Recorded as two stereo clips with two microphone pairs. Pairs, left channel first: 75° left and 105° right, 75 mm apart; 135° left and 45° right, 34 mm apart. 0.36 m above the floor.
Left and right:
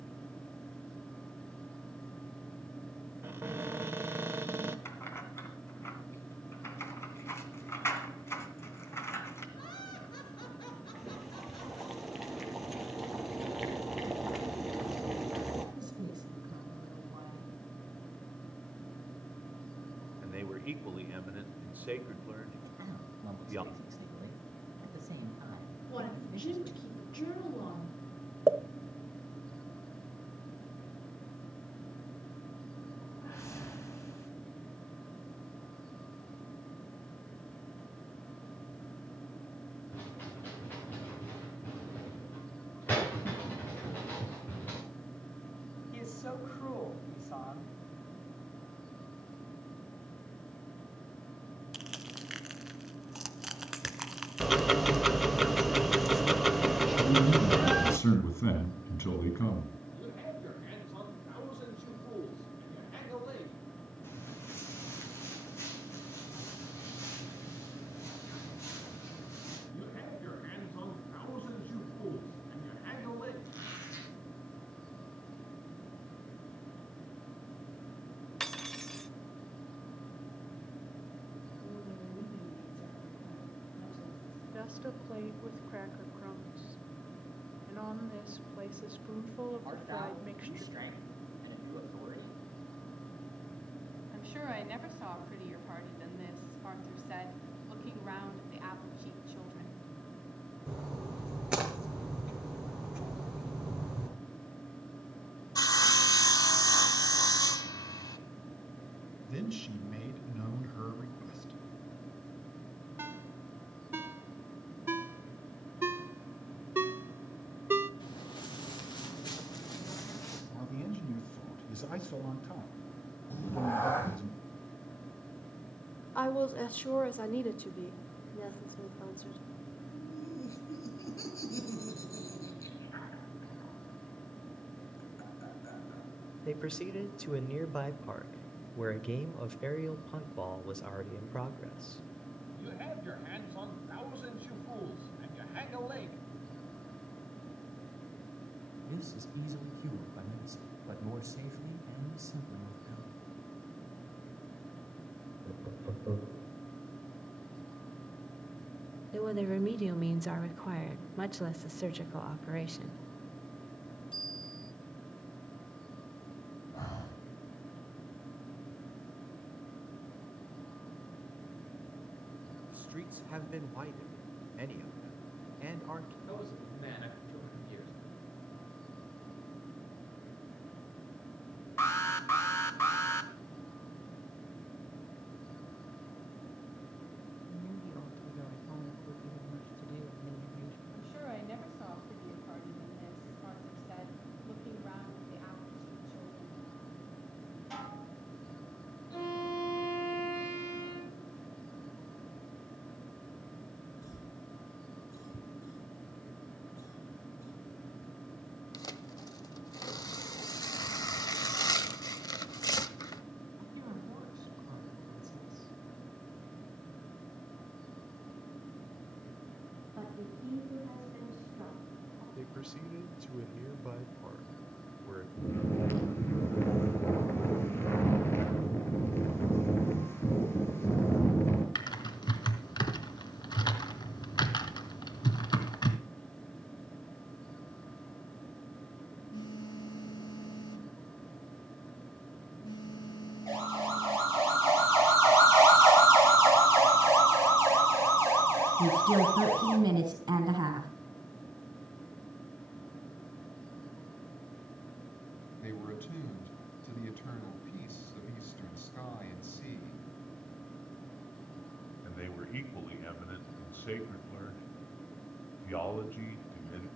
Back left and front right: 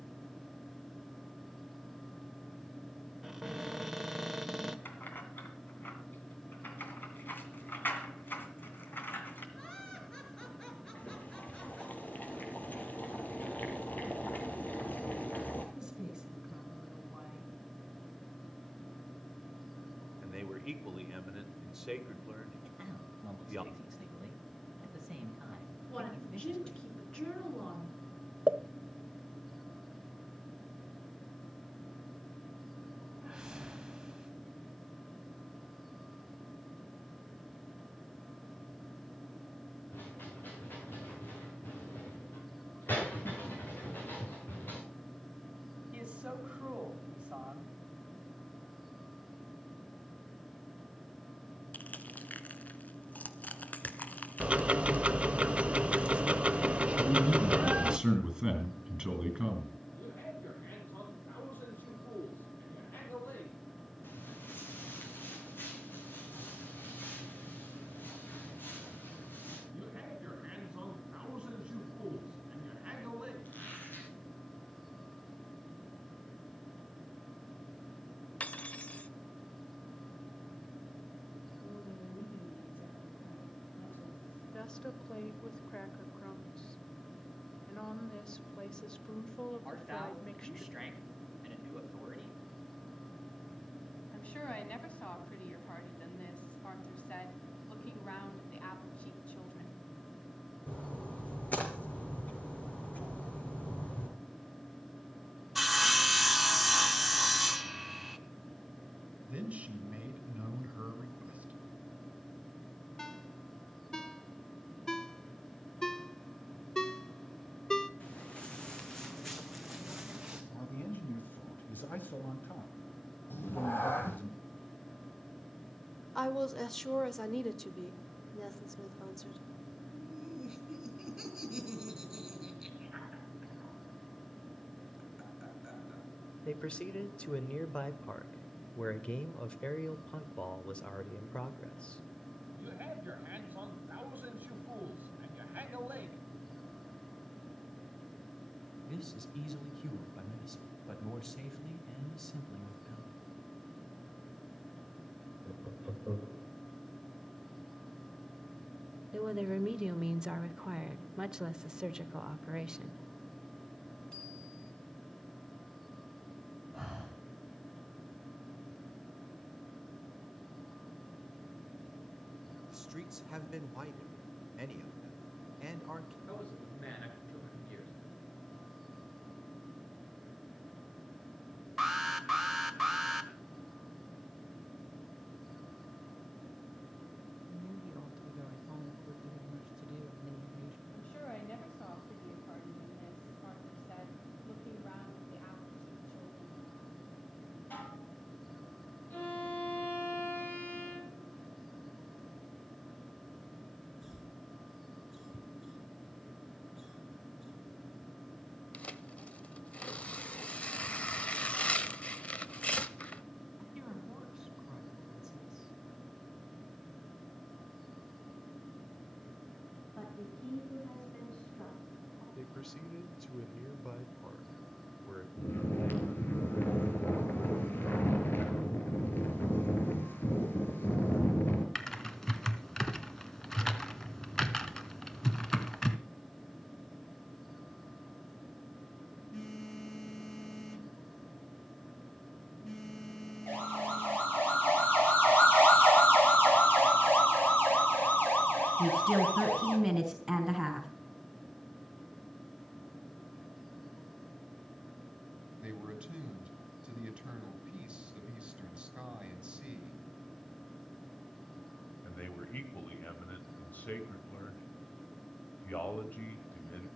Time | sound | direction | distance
3.2 | a cupboard door | 115° right | 1.5 m
4.8 | keys jangling | 130° left | 2.5 m
9.6 | laughter | 70° left | 5.5 m
10.9 | boiling | 170° left | 3 m
15.8 | a woman speaking | 115° right | 3 m
20.2 | a man speaking | 95° right | 1.3 m
22.6 | a man speaking | 125° right | 1.8 m
25.9 | a woman speaking | 70° left | 5 m
28.5 | a pop | 55° right | 0.6 m
33.2 | a whoosh | 30° left | 1.8 m
39.9 | a rattle | 140° left | 8.5 m
45.9 | a man speaking | 20° left | 2.5 m
51.7 | crushing | 170° left | 0.9 m
54.4 | ticking | 15° right | 0.8 m
57.0 | a man speaking | 30° left | 4.5 m
59.9 | a man speaking | 145° left | 10 m
64.0 | footsteps | 135° left | 4.5 m
69.7 | a man speaking | 15° left | 3.5 m
73.4 | a squeak | 120° left | 7 m
78.4 | cutlery clinking | 160° left | 0.7 m
81.6 | a woman speaking | 150° left | 8 m
84.5 | a woman speaking | 165° right | 1.0 m
89.7 | a man speaking | 130° right | 3 m
94.1 | a woman speaking | 175° right | 2.5 m
100.7 | a splash | 175° left | 5 m
105.5 | sawing | 45° left | 0.8 m
109.3 | a man speaking | 20° right | 2 m
113.0 | a ringtone | 155° right | 0.6 m
118.0 | footsteps | 90° left | 2 m
120.5 | a man speaking | 150° left | 2.5 m
123.3 | a cat meowing | 140° left | 1.9 m
126.2 | a woman speaking | 75° left | 0.9 m
129.9 | laughter | 35° left | 7 m
136.4 | a man speaking | 145° left | 1.1 m
142.6 | a man speaking | 35° right | 1.8 m
148.9 | a man speaking | 140° right | 1.8 m
155.4 | laughter | 100° right | 1.7 m
159.1 | a woman speaking | 20° right | 0.9 m
164.1 | a bicycle bell | 75° left | 7.5 m
166.7 | breathing | 40° left | 7 m
172.7 | a man speaking | 95° right | 1.0 m
176.3 | a man speaking | 85° left | 6.5 m
181.8 | an alarm | 40° left | 1.8 m
187.5 | a woman speaking | 20° left | 1.0 m
190.9 | a woman speaking | 170° left | 1.9 m
197.7 | dishes clattering | 165° left | 6.5 m
199.1 | a violin | 105° left | 10 m
204.0 | a cough | 35° left | 7.5 m
208.7 | tearing paper | 95° left | 0.8 m
213.6 | a woman speaking | 120° right | 3.5 m
219.9 | a woman speaking | 170° right | 3.5 m
222.3 | a man speaking | 160° right | 1.1 m
225.4 | snoring | 135° left | 2.5 m
231.8 | typing on a keyboard | 60° left | 1.2 m
239.3 | a phone buzzing | 60° left | 0.7 m
243.5 | a siren | 115° left | 8 m
248.8 | a woman speaking | 120° right | 4 m
255.6 | a man speaking | 20° left | 3 m
262.0 | a man speaking | 135° left | 2 m